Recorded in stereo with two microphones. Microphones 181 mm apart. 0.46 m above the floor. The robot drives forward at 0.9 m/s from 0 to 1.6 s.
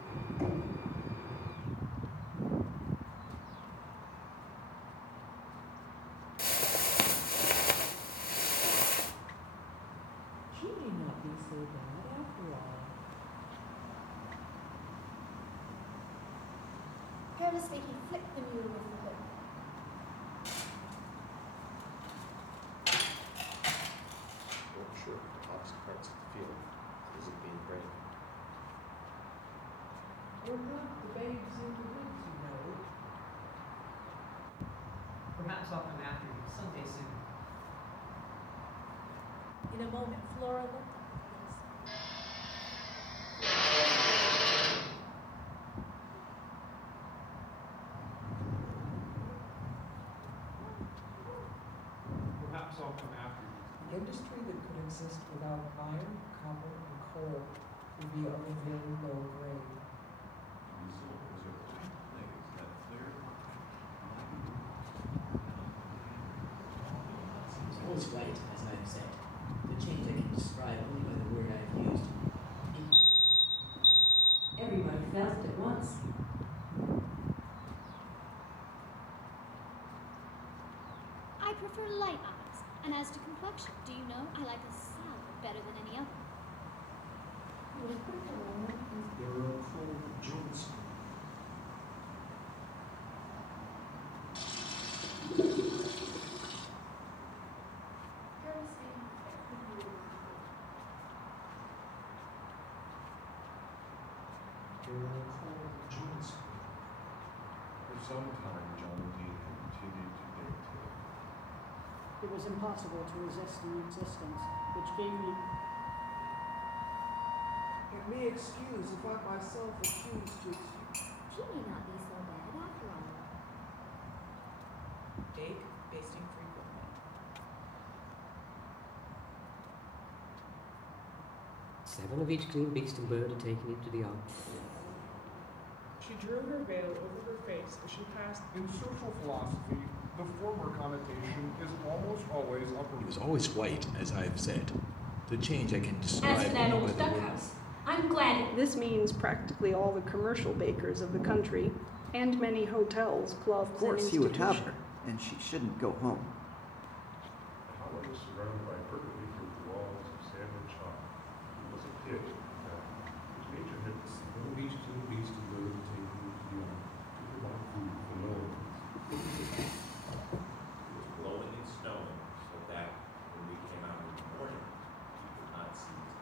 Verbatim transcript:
She may not be so bad after all. Carelessly, he flicked the mule with the hook. Oh, sure, the ox carts at the field. It isn't being brave. Or not the babes in the woods, you know. Perhaps I'll come after you someday soon. In a moment, Flora looked up at this. Perhaps I'll come after you. Industry that could exist without iron, copper, and coal would be of a very low grade. Diesel was a white blaze that flared I was right, as I have said. The change I can describe only by the word I have used. Everybody felt it at once. I prefer light eyes, and as to complexion, do you know, I like a salad better than any other. They're called Johnson. For some time, John Dee continued to dictate. It was impossible to resist an existence which gave me... It may excuse if I myself refuse to excuse. She may not be so bad after all. Dake, basting frequently. Seven of each clean basting bird had taken it to the ark. She drew her veil over her face as she passed. In social philosophy, the former connotation is almost always upward. It was always white, as I have said. The change I can describe. As in that old duck house. I'm glad it... This means practically all the commercial bakers of the country, and many hotels, clubs, and institutions. Of course, you would have her, and she shouldn't go home. The hollow was surrounded by perpendicular walls of sand and chalk. It was a pit, in fact, which nature had no beast to the beast and bird to take them to the ark, to provide food for no one. It was blowing and snowing, so that when we came out in the morning, we could not see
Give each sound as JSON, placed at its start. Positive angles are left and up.
{"t": 0.4, "sound": "knocking", "side_deg": -15, "distance_m": 2.5}
{"t": 6.4, "sound": "a whoosh", "side_deg": 55, "distance_m": 0.7}
{"t": 10.5, "sound": "a woman speaking", "side_deg": -45, "distance_m": 1.2}
{"t": 17.4, "sound": "a woman speaking", "side_deg": -25, "distance_m": 1.8}
{"t": 20.4, "sound": "dishes clattering", "side_deg": 35, "distance_m": 1.9}
{"t": 24.7, "sound": "a man speaking", "side_deg": -55, "distance_m": 1.6}
{"t": 30.4, "sound": "a woman speaking", "side_deg": -40, "distance_m": 1.8}
{"t": 35.4, "sound": "a man speaking", "side_deg": 10, "distance_m": 7.0}
{"t": 39.7, "sound": "a woman speaking", "side_deg": 15, "distance_m": 1.5}
{"t": 41.9, "sound": "a drill", "side_deg": 5, "distance_m": 7.0}
{"t": 47.9, "sound": "a bird", "side_deg": 35, "distance_m": 3.0}
{"t": 52.4, "sound": "a man speaking", "side_deg": 5, "distance_m": 2.5}
{"t": 53.8, "sound": "a woman speaking", "side_deg": 40, "distance_m": 2.5}
{"t": 60.7, "sound": "a man speaking", "side_deg": 60, "distance_m": 5.0}
{"t": 67.6, "sound": "a man speaking", "side_deg": 25, "distance_m": 6.0}
{"t": 72.9, "sound": "a fire alarm", "side_deg": -15, "distance_m": 2.0}
{"t": 74.6, "sound": "a woman speaking", "side_deg": -40, "distance_m": 4.5}
{"t": 81.4, "sound": "a woman speaking", "side_deg": 35, "distance_m": 0.9}
{"t": 87.7, "sound": "a woman speaking", "side_deg": 15, "distance_m": 3.0}
{"t": 89.1, "sound": "a man speaking", "side_deg": -10, "distance_m": 3.5}
{"t": 94.3, "sound": "a toilet flushing", "side_deg": 25, "distance_m": 1.1}
{"t": 98.4, "sound": "a woman speaking", "side_deg": -10, "distance_m": 6.5}
{"t": 104.8, "sound": "a man speaking", "side_deg": 5, "distance_m": 3.0}
{"t": 107.9, "sound": "a man speaking", "side_deg": 5, "distance_m": 3.0}
{"t": 112.2, "sound": "a man speaking", "side_deg": -25, "distance_m": 1.0}
{"t": 114.3, "sound": "a flute", "side_deg": -25, "distance_m": 1.2}
{"t": 117.9, "sound": "a woman speaking", "side_deg": 50, "distance_m": 1.3}
{"t": 119.8, "sound": "cutlery clinking", "side_deg": 55, "distance_m": 4.5}
{"t": 121.3, "sound": "a woman speaking", "side_deg": 10, "distance_m": 1.1}
{"t": 125.4, "sound": "a woman speaking", "side_deg": -55, "distance_m": 1.7}
{"t": 131.9, "sound": "a man speaking", "side_deg": -5, "distance_m": 1.0}
{"t": 134.3, "sound": "an explosion", "side_deg": 45, "distance_m": 5.0}
{"t": 136.0, "sound": "a woman speaking", "side_deg": -55, "distance_m": 1.6}
{"t": 138.5, "sound": "a man speaking", "side_deg": -10, "distance_m": 2.0}
{"t": 143.0, "sound": "a man speaking", "side_deg": 0, "distance_m": 1.1}
{"t": 146.2, "sound": "a woman speaking", "side_deg": -5, "distance_m": 5.0}
{"t": 148.5, "sound": "a woman speaking", "side_deg": -5, "distance_m": 0.8}
{"t": 153.6, "sound": "a man speaking", "side_deg": 10, "distance_m": 0.7}
{"t": 157.7, "sound": "a man speaking", "side_deg": -5, "distance_m": 3.5}
{"t": 164.1, "sound": "a man speaking", "side_deg": 55, "distance_m": 6.0}
{"t": 168.9, "sound": "a drawer", "side_deg": 55, "distance_m": 0.7}
{"t": 170.8, "sound": "a man speaking", "side_deg": -30, "distance_m": 5.5}